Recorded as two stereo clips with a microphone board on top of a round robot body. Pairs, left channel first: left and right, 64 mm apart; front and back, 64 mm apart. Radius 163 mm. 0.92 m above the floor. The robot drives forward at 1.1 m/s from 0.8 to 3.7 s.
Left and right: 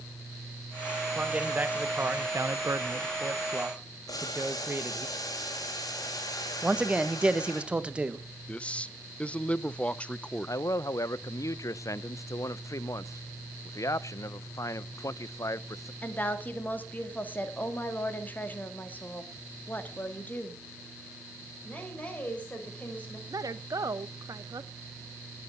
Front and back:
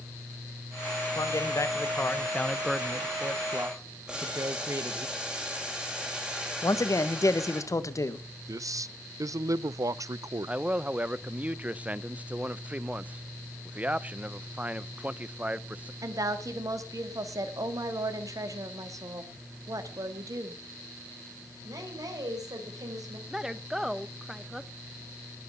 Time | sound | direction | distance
1.1 | a man speaking | 25° right | 2 m
4.1 | boiling | 105° left | 5.5 m
6.6 | a man speaking | 20° right | 1.5 m
8.5 | a man speaking | 160° left | 0.6 m
10.5 | a man speaking | 115° left | 0.7 m
16.0 | a woman speaking | 150° left | 2 m
21.6 | a woman speaking | 160° left | 6 m
23.3 | a woman speaking | 95° right | 1.2 m